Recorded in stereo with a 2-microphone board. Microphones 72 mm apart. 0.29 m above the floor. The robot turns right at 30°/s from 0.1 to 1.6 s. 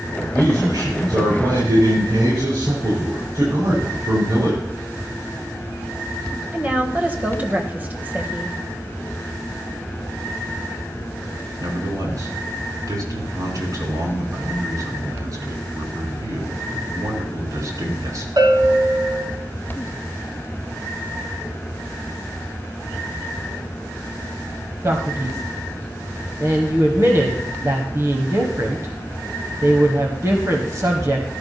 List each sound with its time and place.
0.3 s a man speaking: 130° right, 6 m; by 4.6 s 95° right, 6 m
6.5 s a woman speaking: 25° right (ahead or behind), 1.3 m
11.6 s a man speaking: 55° right (ahead or behind), 4 m
18.4 s a bell: 65° right (ahead or behind), 3 m
24.8 s a man speaking: 45° right (ahead or behind), 1.3 m